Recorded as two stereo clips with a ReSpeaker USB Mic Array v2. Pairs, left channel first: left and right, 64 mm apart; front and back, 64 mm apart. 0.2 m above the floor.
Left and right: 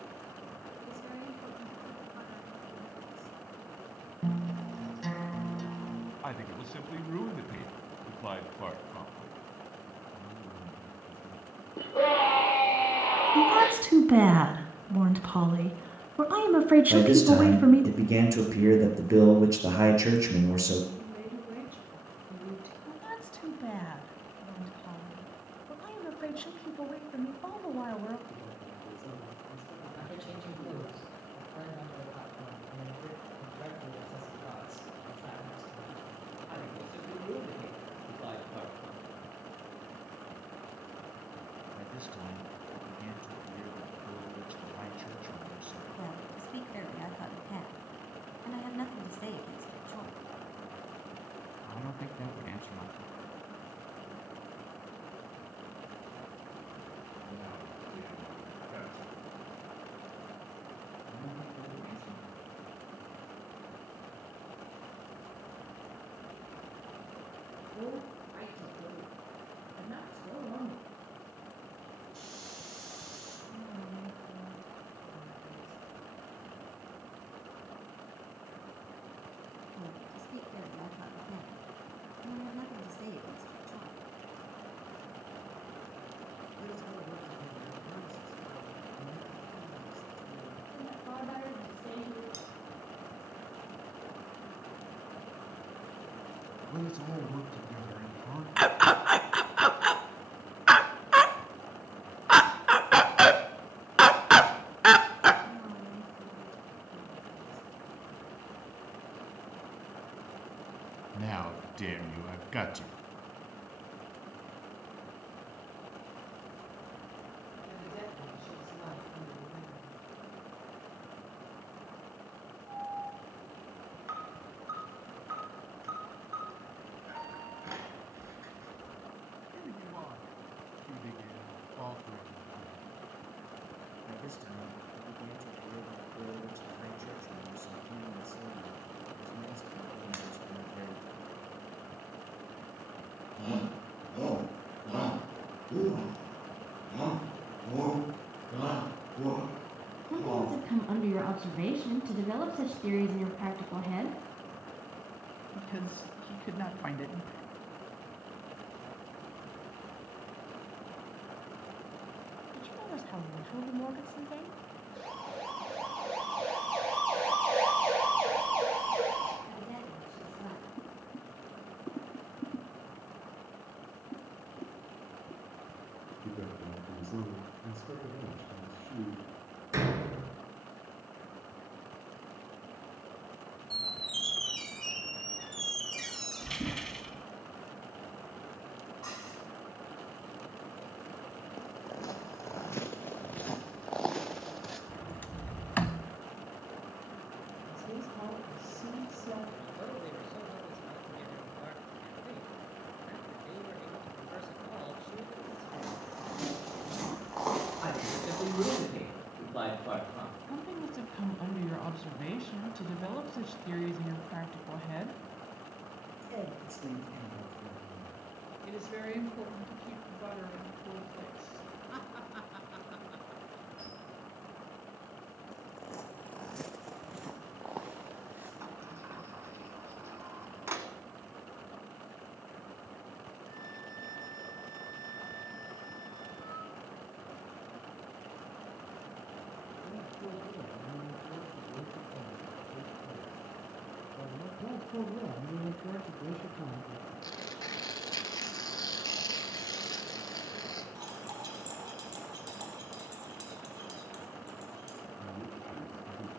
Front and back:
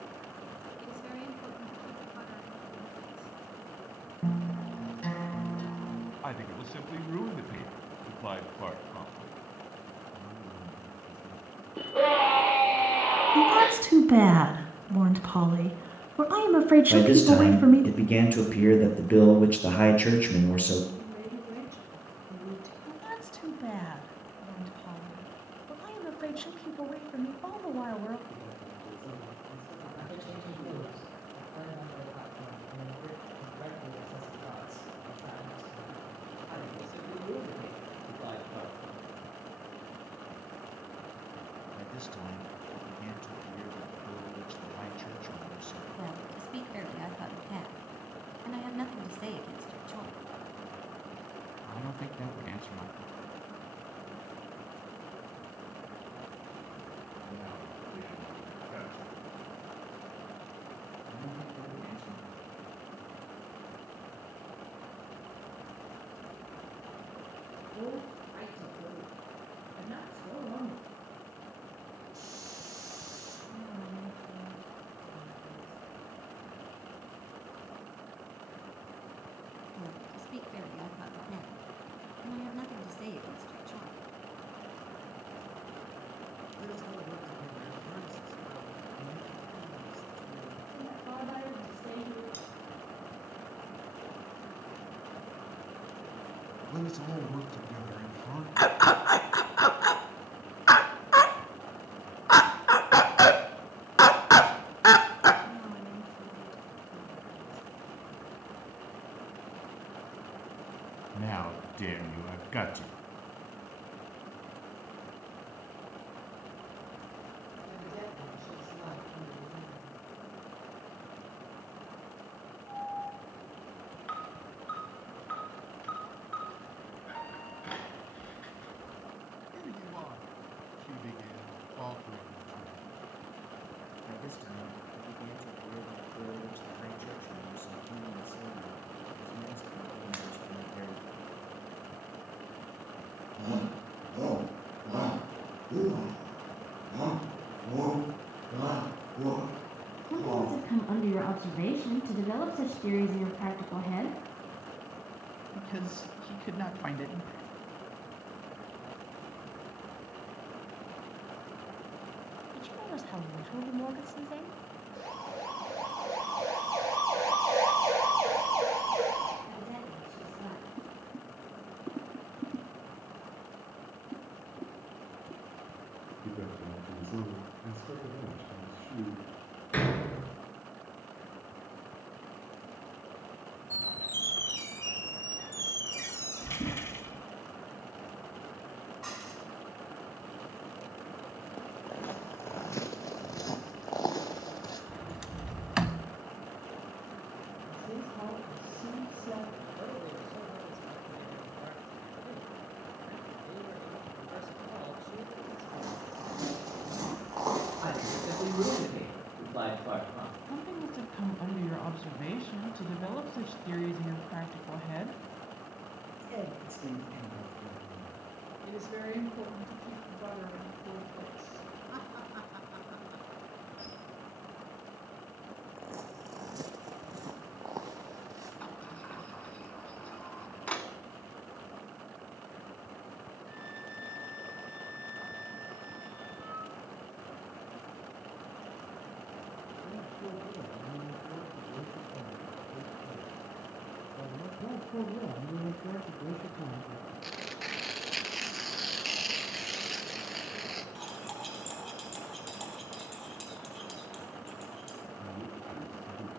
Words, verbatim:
I think it will simply ruin the paper, replied Clark promptly. That's too bad, warned Polly, for I am afraid she'll keep away from me. It began to appear that the bill which the high churchmen were so... That's too bad, warned Polly, for I am afraid she'll keep away from me all the while we're... This time, it began to appear that the bill which the high churchmen were so... Well, to speak fairly, I thought you had, and I have nothing to say against your choice. I don't think that would answer my question. Well, yeah, that's... I don't think that would answer my question. Oh, I don't know. And that's wrong. Let us all work together in harmony. Now, damn you, I've got you. Evidently, she's light under the weather. You are, she began, faltering and trembling. By this time, it began to appear that the bill which the high churchmen were so keen in saving was men's club members from the very beginning. Some things have come under your observation to develop such theories in your practical head. Because he could not find any pretty. Did you notice how little the Morgesons ate? Evidently, she's light. He'd better go into his room and strike a match on his shoe. His heart was soon set. Although they were so little as not to get any farther than their feet, after they were able to converse at all, she was dismayed. I think it's simply ruined the paper, replied Clark promptly. Something must have come under your observation to develop such theories in your practical head. Ted, exclaimed Pencroft brokenly. It is very important to keep the butter in a cool place. Don't forget, we encourage the Glacier Comic at the first place. Oh, what? Don't forget, we encourage the Glacier Comic at the... I wish to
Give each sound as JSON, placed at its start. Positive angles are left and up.
{"t": 0.8, "sound": "a woman speaking", "azimuth_deg": -105, "distance_m": 2.0}
{"t": 4.2, "sound": "a guitar", "azimuth_deg": 5, "distance_m": 1.1}
{"t": 6.2, "sound": "a man speaking", "azimuth_deg": 40, "distance_m": 1.1}
{"t": 10.1, "sound": "a man speaking", "azimuth_deg": 120, "distance_m": 1.2}
{"t": 11.8, "sound": "a scream", "azimuth_deg": 90, "distance_m": 6.0}
{"t": 13.3, "sound": "a woman speaking", "azimuth_deg": -140, "distance_m": 1.4}
{"t": 16.9, "sound": "a man speaking", "azimuth_deg": -60, "distance_m": 3.5}
{"t": 21.0, "sound": "a woman speaking", "azimuth_deg": -145, "distance_m": 3.5}
{"t": 22.9, "sound": "a woman speaking", "azimuth_deg": 50, "distance_m": 1.2}
{"t": 28.3, "sound": "a man speaking", "azimuth_deg": 70, "distance_m": 7.0}
{"t": 29.9, "sound": "a man speaking", "azimuth_deg": -175, "distance_m": 6.5}
{"t": 36.5, "sound": "a man speaking", "azimuth_deg": -150, "distance_m": 5.5}
{"t": 41.7, "sound": "a man speaking", "azimuth_deg": -55, "distance_m": 1.2}
{"t": 46.0, "sound": "a woman speaking", "azimuth_deg": 120, "distance_m": 1.4}
{"t": 51.7, "sound": "a man speaking", "azimuth_deg": 55, "distance_m": 1.3}
{"t": 57.2, "sound": "a man speaking", "azimuth_deg": -130, "distance_m": 5.5}
{"t": 61.0, "sound": "a man speaking", "azimuth_deg": 105, "distance_m": 9.0}
{"t": 67.8, "sound": "a woman speaking", "azimuth_deg": -135, "distance_m": 3.0}
{"t": 72.1, "sound": "a hiss", "azimuth_deg": 170, "distance_m": 8.5}
{"t": 73.5, "sound": "a woman speaking", "azimuth_deg": 65, "distance_m": 3.5}
{"t": 79.8, "sound": "a woman speaking", "azimuth_deg": -95, "distance_m": 1.5}
{"t": 86.6, "sound": "a man speaking", "azimuth_deg": 90, "distance_m": 3.0}
{"t": 90.7, "sound": "a woman speaking", "azimuth_deg": 160, "distance_m": 7.0}
{"t": 92.3, "sound": "cutlery clinking", "azimuth_deg": -50, "distance_m": 1.7}
{"t": 96.7, "sound": "a man speaking", "azimuth_deg": -80, "distance_m": 1.7}
{"t": 98.6, "sound": "a dog barking", "azimuth_deg": -10, "distance_m": 0.7}
{"t": 105.4, "sound": "a woman speaking", "azimuth_deg": -95, "distance_m": 2.0}
{"t": 111.1, "sound": "a man speaking", "azimuth_deg": -10, "distance_m": 1.2}
{"t": 117.7, "sound": "a woman speaking", "azimuth_deg": 155, "distance_m": 8.5}
{"t": 122.7, "sound": "an alarm", "azimuth_deg": -60, "distance_m": 2.5}
{"t": 129.5, "sound": "a man speaking", "azimuth_deg": -105, "distance_m": 1.1}
{"t": 134.1, "sound": "a man speaking", "azimuth_deg": -50, "distance_m": 2.0}
{"t": 140.1, "sound": "a pop", "azimuth_deg": -125, "distance_m": 2.0}
{"t": 143.4, "sound": "a shout", "azimuth_deg": 165, "distance_m": 5.5}
{"t": 150.1, "sound": "a woman speaking", "azimuth_deg": -30, "distance_m": 1.5}
{"t": 155.6, "sound": "a man speaking", "azimuth_deg": 55, "distance_m": 1.2}
{"t": 162.6, "sound": "a woman speaking", "azimuth_deg": 95, "distance_m": 1.0}
{"t": 164.9, "sound": "a siren", "azimuth_deg": 10, "distance_m": 7.0}
{"t": 169.4, "sound": "a woman speaking", "azimuth_deg": 145, "distance_m": 9.0}
{"t": 170.8, "sound": "boiling", "azimuth_deg": 110, "distance_m": 0.5}
{"t": 176.2, "sound": "a man speaking", "azimuth_deg": -130, "distance_m": 4.5}
{"t": 179.7, "sound": "a door slam", "azimuth_deg": -60, "distance_m": 2.0}
{"t": 183.7, "sound": "a squeak", "azimuth_deg": 10, "distance_m": 0.7}
{"t": 189.0, "sound": "dishes clattering", "azimuth_deg": 90, "distance_m": 8.0}
{"t": 191.6, "sound": "footsteps", "azimuth_deg": 75, "distance_m": 1.4}
{"t": 194.9, "sound": "a sliding door", "azimuth_deg": 115, "distance_m": 1.0}
{"t": 197.7, "sound": "a woman speaking", "azimuth_deg": -115, "distance_m": 6.0}
{"t": 199.5, "sound": "a man speaking", "azimuth_deg": 170, "distance_m": 2.5}
{"t": 205.4, "sound": "footsteps", "azimuth_deg": 180, "distance_m": 8.0}
{"t": 207.8, "sound": "a man speaking", "azimuth_deg": 165, "distance_m": 10.0}
{"t": 210.5, "sound": "a woman speaking", "azimuth_deg": 25, "distance_m": 1.0}
{"t": 216.2, "sound": "a man speaking", "azimuth_deg": -130, "distance_m": 4.0}
{"t": 218.7, "sound": "a woman speaking", "azimuth_deg": -165, "distance_m": 3.5}
{"t": 221.9, "sound": "laughter", "azimuth_deg": -175, "distance_m": 2.5}
{"t": 223.8, "sound": "a squeak", "azimuth_deg": 125, "distance_m": 6.5}
{"t": 225.5, "sound": "footsteps", "azimuth_deg": 110, "distance_m": 0.8}
{"t": 228.6, "sound": "a sliding door", "azimuth_deg": -60, "distance_m": 1.5}
{"t": 233.5, "sound": "a flute", "azimuth_deg": 115, "distance_m": 1.1}
{"t": 239.8, "sound": "a man speaking", "azimuth_deg": 60, "distance_m": 2.5}
{"t": 244.6, "sound": "a man speaking", "azimuth_deg": 5, "distance_m": 1.7}
{"t": 247.2, "sound": "tearing paper", "azimuth_deg": 90, "distance_m": 1.1}
{"t": 250.9, "sound": "cutlery clinking", "azimuth_deg": -90, "distance_m": 4.0}
{"t": 255.2, "sound": "a man speaking", "azimuth_deg": 165, "distance_m": 4.5}